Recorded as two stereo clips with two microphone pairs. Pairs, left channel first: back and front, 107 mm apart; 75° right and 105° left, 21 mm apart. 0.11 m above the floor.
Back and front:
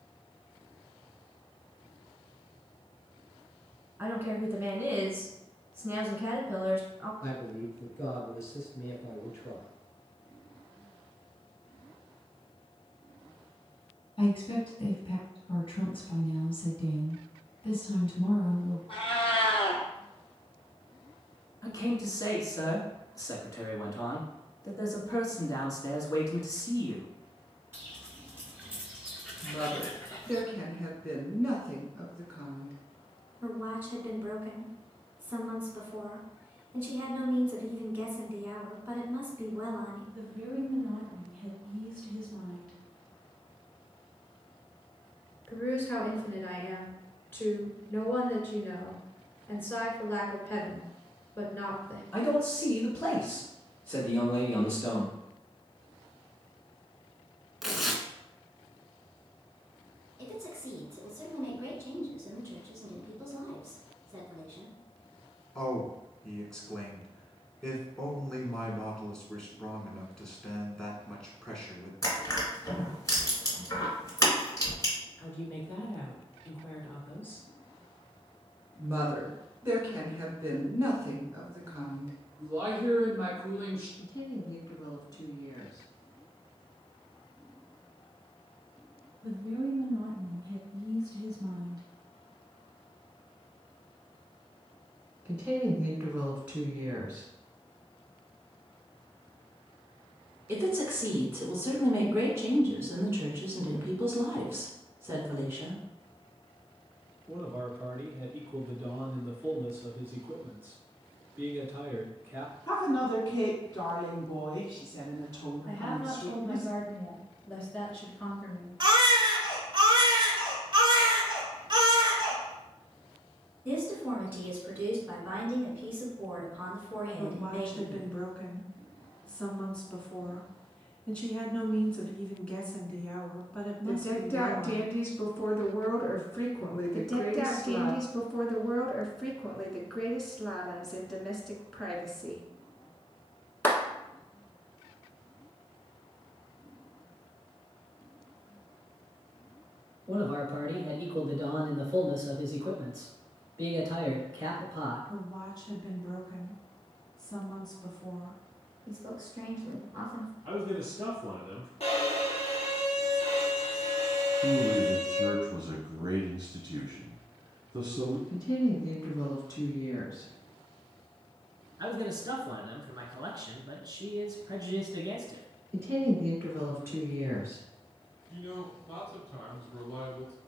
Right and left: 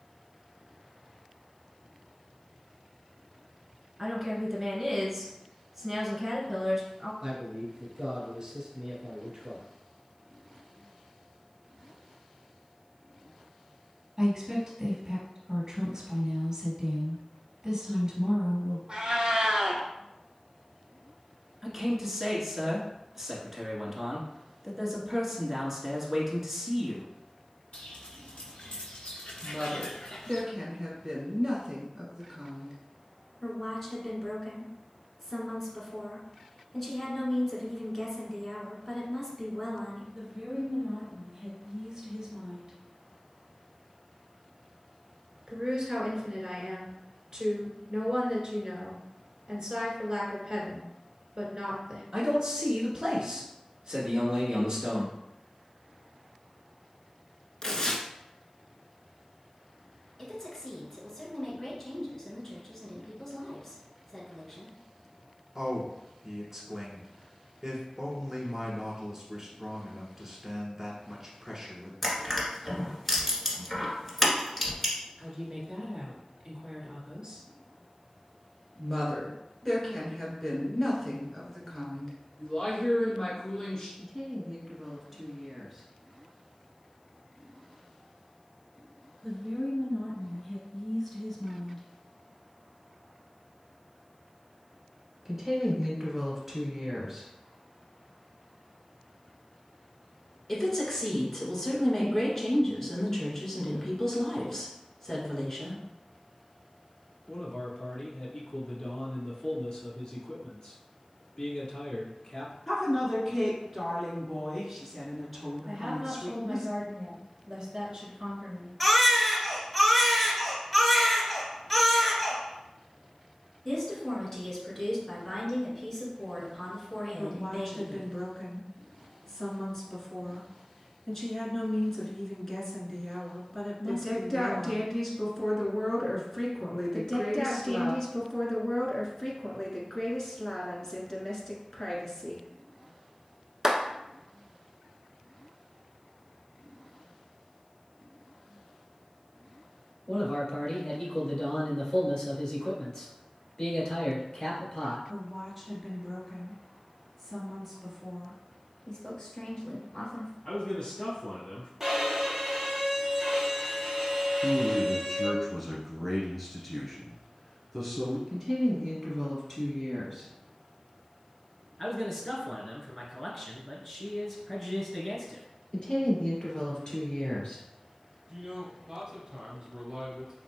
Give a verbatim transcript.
I don't care who the man is. Snails and caterpillars. I'll I believe that God would assist me if I would try. I expect they've packed our trunks by now, said Dan. This time tomorrow we'll... I came to say, sir, the secretary went on, that there's a person downstairs waiting to see you. Mother, there can have been nothing of the kind. Her watch had been broken some months before, and she had no means of even guessing the hour, but it must be well on. The very monotony had eased his mind. Peruse how infinite I am, to no one that you know, and sigh for lack of heaven, but not then. I don't see the place, said the young lady on the stone. If it succeeds, it will certainly make great changes in the churches and in people's lives, said Felicia. Oh, he exclaimed, if only my Nautilus were strong enough to stand that much pressure with me. How do you make that out? Inquired Athos. Mother, there can have been nothing of the kind. You lie here in my cooling sh- Containing the interval of two years. The very monotony had eased his mind. Containing the interval of two years. If it succeeds, it will certainly make great changes in the churches and in people's lives, said Felicia. One of our party had equaled the Don in the fullness of his equipments. Being attired, cap... Have another cake, darling boy, she said in a tone of I have not told my garden yet, lest that should conquer me. This deformity is produced by binding a piece of board upon the forehead and baking. Her watch had been broken some months before, and she had no means of even guessing the hour, but it must be well. The decked out deities before the world are frequently the, the greatest decked out deities before the world are frequently the greatest slavens in domestic privacy. One of our party had equaled the Don in the fullness of his equipments. Being attired, cap a pot. Her watch had been broken some months before. He spoke strangely, often. I was going to stuff one of them. Truly, the church was a great institution. The so containing the interval of two years. I was going to stuff one of them for my collection, but she is prejudiced against it. Containing the interval of two years. You know, lots of times we're alive with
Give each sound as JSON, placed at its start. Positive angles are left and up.
{"t": 4.0, "sound": "a woman speaking", "azimuth_deg": 45, "distance_m": 1.2}
{"t": 7.2, "sound": "a man speaking", "azimuth_deg": 130, "distance_m": 1.8}
{"t": 14.2, "sound": "a woman speaking", "azimuth_deg": 175, "distance_m": 1.9}
{"t": 18.9, "sound": "a cat meowing", "azimuth_deg": 150, "distance_m": 1.0}
{"t": 21.6, "sound": "a man speaking", "azimuth_deg": 175, "distance_m": 1.2}
{"t": 27.7, "sound": "footsteps", "azimuth_deg": -65, "distance_m": 1.7}
{"t": 29.4, "sound": "a woman speaking", "azimuth_deg": 70, "distance_m": 1.3}
{"t": 33.4, "sound": "a woman speaking", "azimuth_deg": -25, "distance_m": 1.2}
{"t": 40.1, "sound": "a woman speaking", "azimuth_deg": 105, "distance_m": 1.8}
{"t": 45.5, "sound": "a woman speaking", "azimuth_deg": 125, "distance_m": 1.6}
{"t": 52.1, "sound": "a man speaking", "azimuth_deg": 135, "distance_m": 1.3}
{"t": 57.6, "sound": "tearing paper", "azimuth_deg": -90, "distance_m": 0.7}
{"t": 60.2, "sound": "a woman speaking", "azimuth_deg": -20, "distance_m": 1.5}
{"t": 65.5, "sound": "a man speaking", "azimuth_deg": 105, "distance_m": 1.1}
{"t": 72.0, "sound": "crushing", "azimuth_deg": -155, "distance_m": 1.6}
{"t": 75.2, "sound": "a woman speaking", "azimuth_deg": 125, "distance_m": 1.5}
{"t": 78.8, "sound": "a woman speaking", "azimuth_deg": -30, "distance_m": 1.4}
{"t": 82.4, "sound": "a woman speaking", "azimuth_deg": -40, "distance_m": 1.3}
{"t": 84.0, "sound": "a woman speaking", "azimuth_deg": -175, "distance_m": 1.2}
{"t": 89.2, "sound": "a woman speaking", "azimuth_deg": 10, "distance_m": 1.3}
{"t": 95.2, "sound": "a woman speaking", "azimuth_deg": 40, "distance_m": 1.1}
{"t": 100.5, "sound": "a woman speaking", "azimuth_deg": -30, "distance_m": 1.4}
{"t": 107.3, "sound": "a man speaking", "azimuth_deg": -65, "distance_m": 1.6}
{"t": 112.7, "sound": "a woman speaking", "azimuth_deg": -155, "distance_m": 1.2}
{"t": 115.7, "sound": "a woman speaking", "azimuth_deg": 110, "distance_m": 1.4}
{"t": 118.8, "sound": "a baby crying", "azimuth_deg": 10, "distance_m": 0.8}
{"t": 123.7, "sound": "a woman speaking", "azimuth_deg": -30, "distance_m": 1.7}
{"t": 127.2, "sound": "a woman speaking", "azimuth_deg": -115, "distance_m": 1.2}
{"t": 133.8, "sound": "a woman speaking", "azimuth_deg": -145, "distance_m": 1.1}
{"t": 136.9, "sound": "a woman speaking", "azimuth_deg": -100, "distance_m": 1.2}
{"t": 143.6, "sound": "a clap", "azimuth_deg": 140, "distance_m": 1.0}
{"t": 150.1, "sound": "a man speaking", "azimuth_deg": -45, "distance_m": 1.8}
{"t": 155.1, "sound": "a woman speaking", "azimuth_deg": -165, "distance_m": 1.7}
{"t": 158.9, "sound": "a woman speaking", "azimuth_deg": -40, "distance_m": 1.8}
{"t": 160.4, "sound": "a man speaking", "azimuth_deg": -50, "distance_m": 1.8}
{"t": 161.8, "sound": "a violin", "azimuth_deg": 180, "distance_m": 1.4}
{"t": 164.4, "sound": "a man speaking", "azimuth_deg": 0, "distance_m": 1.4}
{"t": 168.3, "sound": "a woman speaking", "azimuth_deg": -150, "distance_m": 1.8}
{"t": 171.8, "sound": "a man speaking", "azimuth_deg": -5, "distance_m": 1.6}
{"t": 175.7, "sound": "a woman speaking", "azimuth_deg": -55, "distance_m": 1.9}
{"t": 178.3, "sound": "a man speaking", "azimuth_deg": 125, "distance_m": 1.9}